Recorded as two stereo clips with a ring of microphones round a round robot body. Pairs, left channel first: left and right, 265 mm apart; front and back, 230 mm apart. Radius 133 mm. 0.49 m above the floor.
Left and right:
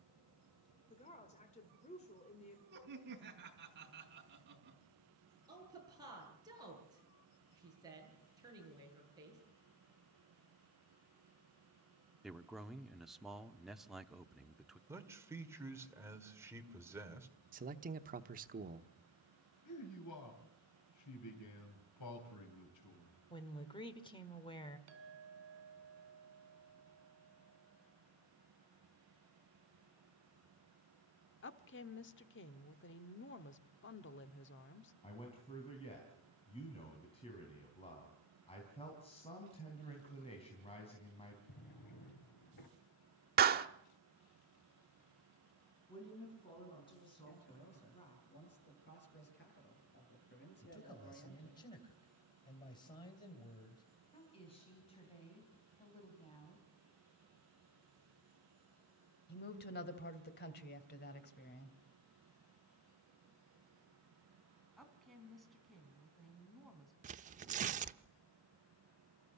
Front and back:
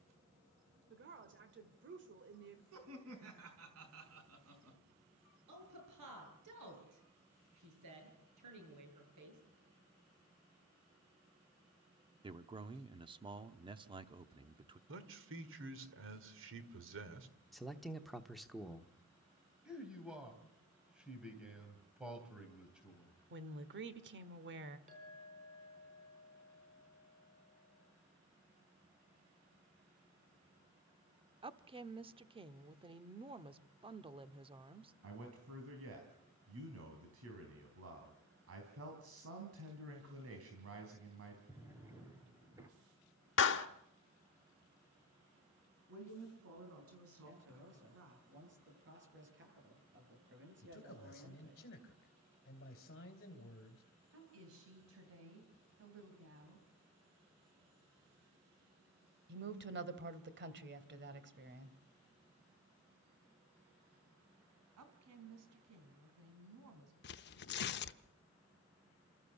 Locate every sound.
0.9 s a woman speaking: 150° left, 1.9 m
2.7 s laughter: 140° right, 5 m
5.5 s a woman speaking: 165° right, 8 m
12.2 s a man speaking: 175° right, 0.8 m
14.9 s a man speaking: 170° right, 2 m
17.5 s a man speaking: 90° right, 1.0 m
19.6 s a man speaking: 95° left, 3.5 m
23.3 s a woman speaking: 160° left, 1.7 m
24.9 s a clink: 115° right, 3.5 m
31.4 s a woman speaking: 120° left, 1.1 m
35.0 s a man speaking: 160° left, 3.5 m
41.5 s a drawer: 105° left, 3 m
43.4 s a clap: 40° right, 1.0 m
45.9 s a woman speaking: 160° left, 6 m
47.2 s a man speaking: 145° left, 9.5 m
50.6 s a man speaking: 35° left, 2.5 m
54.1 s a woman speaking: 160° left, 4 m
59.3 s a woman speaking: 140° left, 2 m
64.8 s a woman speaking: straight behind, 3.5 m
67.0 s tearing paper: 35° right, 0.7 m